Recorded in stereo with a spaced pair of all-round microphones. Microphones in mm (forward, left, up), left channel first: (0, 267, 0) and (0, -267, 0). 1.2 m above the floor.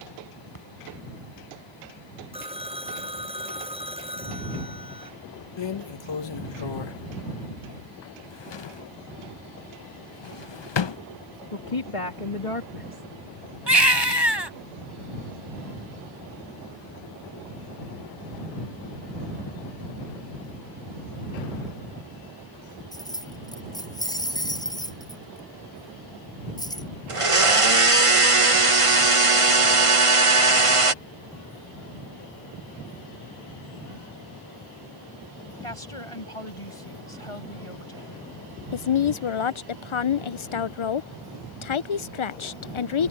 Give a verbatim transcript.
And closing the drawer. We'll keep back in the darkness. Castor and Polydeuces held the yoke to him. His knees were lodged upon a stout rope, tightly stretched, and reached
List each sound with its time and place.
0.6 s a splash: 90° left
2.3 s a phone ringing: 10° right (ahead or behind)
5.6 s a drawer: 55° left (ahead or behind)
11.5 s a woman speaking: 80° left
13.7 s a baby crying: 50° right (ahead or behind)
22.9 s keys jangling: 5° left (ahead or behind)
27.1 s a blender: 75° right (ahead or behind)
35.6 s a woman speaking: 75° left (ahead or behind)
38.7 s a woman speaking: 65° left (ahead or behind)